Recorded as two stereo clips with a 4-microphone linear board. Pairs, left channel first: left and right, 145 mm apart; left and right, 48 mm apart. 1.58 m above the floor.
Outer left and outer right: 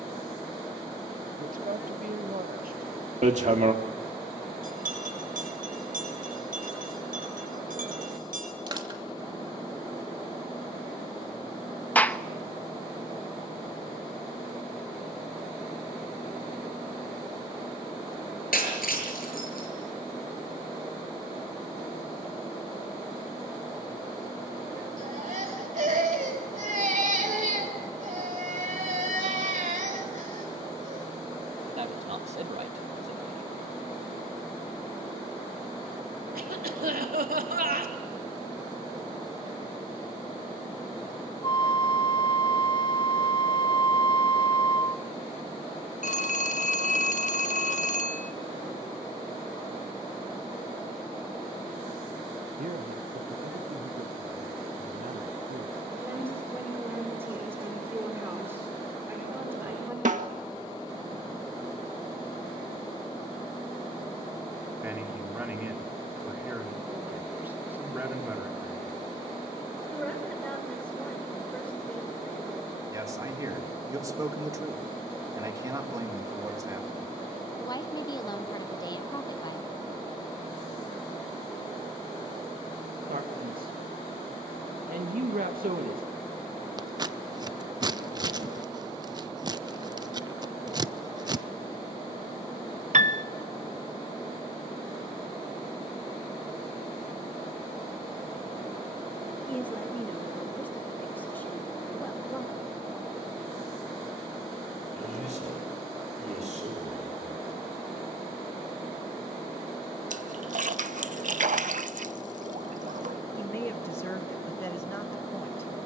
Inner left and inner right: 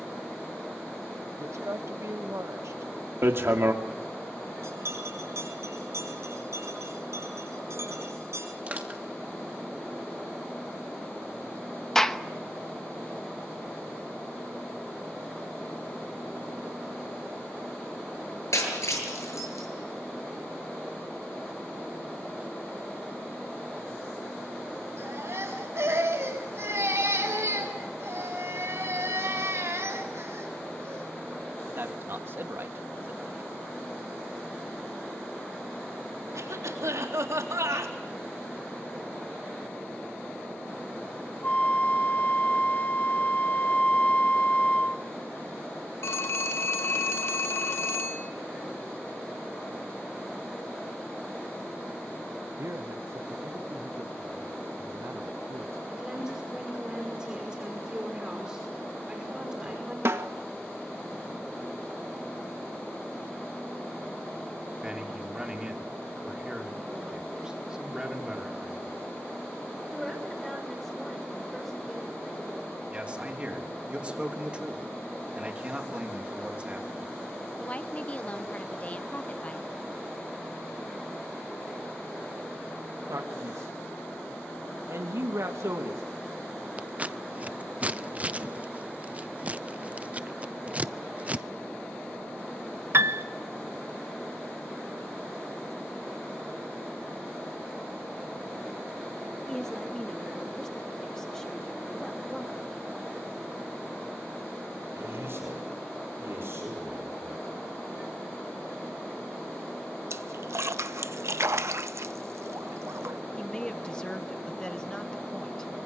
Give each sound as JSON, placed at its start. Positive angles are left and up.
{"t": 1.4, "sound": "a woman speaking", "side_deg": -65, "distance_m": 0.9}
{"t": 3.2, "sound": "hammering", "side_deg": -55, "distance_m": 2.0}
{"t": 4.6, "sound": "a bell", "side_deg": -70, "distance_m": 7.0}
{"t": 8.7, "sound": "crushing", "side_deg": -30, "distance_m": 2.5}
{"t": 11.9, "sound": "a gunshot", "side_deg": 10, "distance_m": 1.0}
{"t": 18.5, "sound": "breaking glass", "side_deg": 80, "distance_m": 7.0}
{"t": 25.0, "sound": "a baby crying", "side_deg": -65, "distance_m": 4.5}
{"t": 31.8, "sound": "a man speaking", "side_deg": -50, "distance_m": 1.8}
{"t": 36.4, "sound": "a cough", "side_deg": -85, "distance_m": 3.5}
{"t": 41.4, "sound": "a flute", "side_deg": 35, "distance_m": 0.9}
{"t": 46.0, "sound": "a phone ringing", "side_deg": 60, "distance_m": 1.3}
{"t": 52.6, "sound": "a man speaking", "side_deg": -65, "distance_m": 0.8}
{"t": 55.9, "sound": "a woman speaking", "side_deg": -15, "distance_m": 5.5}
{"t": 60.0, "sound": "a snare drum", "side_deg": -60, "distance_m": 1.7}
{"t": 64.8, "sound": "a man speaking", "side_deg": -15, "distance_m": 3.5}
{"t": 69.9, "sound": "a woman speaking", "side_deg": 10, "distance_m": 6.0}
{"t": 72.9, "sound": "a man speaking", "side_deg": -25, "distance_m": 3.0}
{"t": 77.6, "sound": "a woman speaking", "side_deg": 30, "distance_m": 0.6}
{"t": 83.1, "sound": "a man speaking", "side_deg": -80, "distance_m": 2.5}
{"t": 86.8, "sound": "scissors", "side_deg": -30, "distance_m": 0.5}
{"t": 92.9, "sound": "a piano", "side_deg": -55, "distance_m": 0.8}
{"t": 99.5, "sound": "a woman speaking", "side_deg": 10, "distance_m": 3.5}
{"t": 104.9, "sound": "a man speaking", "side_deg": -55, "distance_m": 5.0}
{"t": 110.1, "sound": "a splash", "side_deg": -60, "distance_m": 0.7}
{"t": 113.3, "sound": "a woman speaking", "side_deg": 15, "distance_m": 1.4}